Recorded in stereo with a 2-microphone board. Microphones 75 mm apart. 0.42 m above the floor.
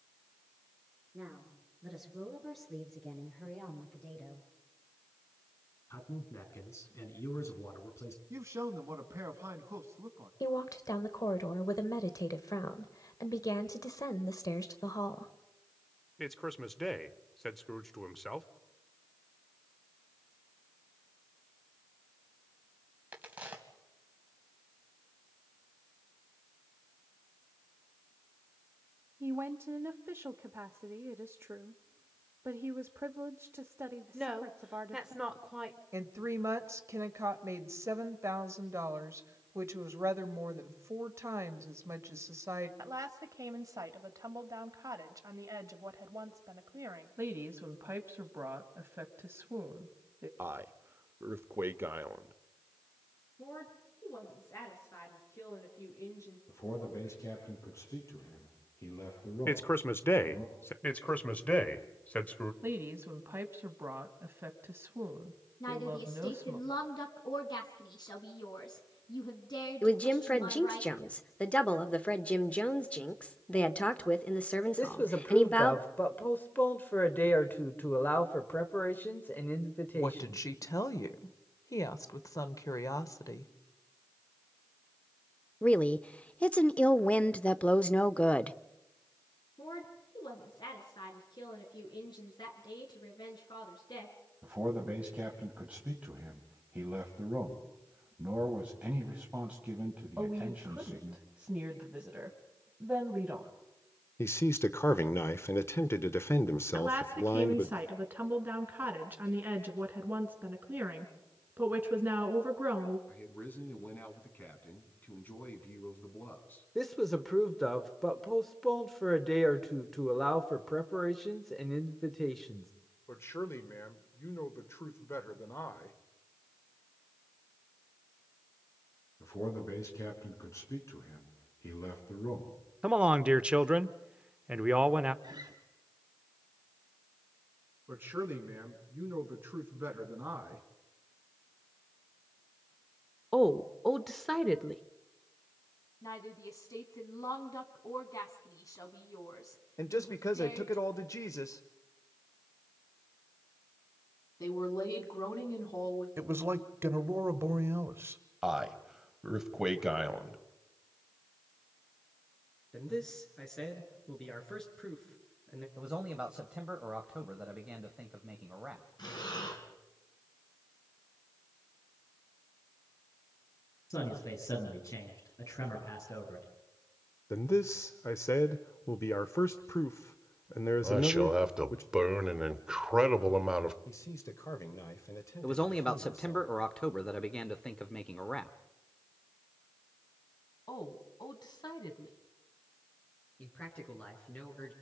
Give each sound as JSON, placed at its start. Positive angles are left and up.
{"t": 1.1, "sound": "a woman speaking", "side_deg": -10, "distance_m": 7.0}
{"t": 5.9, "sound": "a man speaking", "side_deg": 40, "distance_m": 4.5}
{"t": 8.3, "sound": "a man speaking", "side_deg": -40, "distance_m": 3.0}
{"t": 10.4, "sound": "a woman speaking", "side_deg": 50, "distance_m": 1.5}
{"t": 16.2, "sound": "a man speaking", "side_deg": 5, "distance_m": 1.1}
{"t": 23.1, "sound": "a crack", "side_deg": -20, "distance_m": 3.0}
{"t": 29.2, "sound": "a woman speaking", "side_deg": -35, "distance_m": 1.0}
{"t": 34.1, "sound": "a woman speaking", "side_deg": -10, "distance_m": 1.3}
{"t": 35.9, "sound": "a woman speaking", "side_deg": -40, "distance_m": 2.0}
{"t": 42.8, "sound": "a woman speaking", "side_deg": -45, "distance_m": 2.0}
{"t": 47.2, "sound": "a woman speaking", "side_deg": -35, "distance_m": 2.5}
{"t": 50.4, "sound": "a man speaking", "side_deg": -35, "distance_m": 0.9}
{"t": 53.4, "sound": "a woman speaking", "side_deg": 40, "distance_m": 7.5}
{"t": 56.5, "sound": "a man speaking", "side_deg": 40, "distance_m": 9.0}
{"t": 59.5, "sound": "a man speaking", "side_deg": 30, "distance_m": 0.9}
{"t": 60.8, "sound": "a man speaking", "side_deg": 20, "distance_m": 1.8}
{"t": 62.6, "sound": "a woman speaking", "side_deg": -30, "distance_m": 2.5}
{"t": 65.6, "sound": "a woman speaking", "side_deg": 70, "distance_m": 4.5}
{"t": 69.8, "sound": "a woman speaking", "side_deg": 15, "distance_m": 1.2}
{"t": 74.8, "sound": "a man speaking", "side_deg": 25, "distance_m": 1.6}
{"t": 79.9, "sound": "a woman speaking", "side_deg": 50, "distance_m": 1.3}
{"t": 85.6, "sound": "a woman speaking", "side_deg": 15, "distance_m": 0.8}
{"t": 89.6, "sound": "a woman speaking", "side_deg": 75, "distance_m": 6.5}
{"t": 94.4, "sound": "a man speaking", "side_deg": -20, "distance_m": 2.5}
{"t": 100.2, "sound": "a woman speaking", "side_deg": -15, "distance_m": 2.5}
{"t": 104.2, "sound": "a man speaking", "side_deg": 35, "distance_m": 1.0}
{"t": 106.7, "sound": "a woman speaking", "side_deg": -25, "distance_m": 4.5}
{"t": 113.1, "sound": "a man speaking", "side_deg": 25, "distance_m": 4.0}
{"t": 116.8, "sound": "a man speaking", "side_deg": 5, "distance_m": 1.3}
{"t": 123.1, "sound": "a man speaking", "side_deg": 35, "distance_m": 1.6}
{"t": 129.2, "sound": "a man speaking", "side_deg": 45, "distance_m": 6.0}
{"t": 132.8, "sound": "a man speaking", "side_deg": -15, "distance_m": 0.8}
{"t": 135.2, "sound": "a guitar", "side_deg": -65, "distance_m": 2.5}
{"t": 137.9, "sound": "a man speaking", "side_deg": -30, "distance_m": 4.0}
{"t": 143.3, "sound": "a woman speaking", "side_deg": 0, "distance_m": 0.9}
{"t": 146.0, "sound": "a woman speaking", "side_deg": 50, "distance_m": 4.0}
{"t": 149.8, "sound": "a man speaking", "side_deg": 45, "distance_m": 1.1}
{"t": 154.4, "sound": "a woman speaking", "side_deg": 55, "distance_m": 4.0}
{"t": 156.2, "sound": "a man speaking", "side_deg": -35, "distance_m": 1.2}
{"t": 158.4, "sound": "a man speaking", "side_deg": -5, "distance_m": 1.8}
{"t": 162.7, "sound": "a man speaking", "side_deg": 5, "distance_m": 5.5}
{"t": 165.8, "sound": "a man speaking", "side_deg": -15, "distance_m": 1.7}
{"t": 169.0, "sound": "breathing", "side_deg": 75, "distance_m": 4.5}
{"t": 173.9, "sound": "a man speaking", "side_deg": 50, "distance_m": 8.0}
{"t": 177.3, "sound": "a man speaking", "side_deg": 40, "distance_m": 0.9}
{"t": 180.8, "sound": "a man speaking", "side_deg": -10, "distance_m": 1.2}
{"t": 183.8, "sound": "a man speaking", "side_deg": 40, "distance_m": 1.7}
{"t": 185.4, "sound": "a man speaking", "side_deg": 10, "distance_m": 0.9}
{"t": 190.7, "sound": "a woman speaking", "side_deg": 70, "distance_m": 3.0}
{"t": 193.4, "sound": "a man speaking", "side_deg": 20, "distance_m": 7.0}